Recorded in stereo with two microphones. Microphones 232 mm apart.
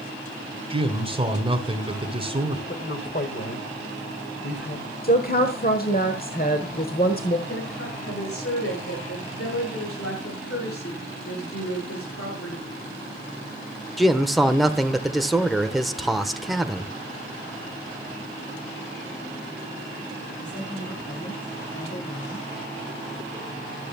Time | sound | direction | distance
0.7 | a man speaking | 25° right (ahead or behind) | 1.8 m
2.7 | a man speaking | 50° left (ahead or behind) | 1.3 m
5.0 | a woman speaking | 40° left (ahead or behind) | 1.2 m
7.5 | a woman speaking | 75° left (ahead or behind) | 7.5 m
14.0 | a man speaking | centre (ahead or behind) | 0.9 m
20.4 | a woman speaking | 80° left | 9 m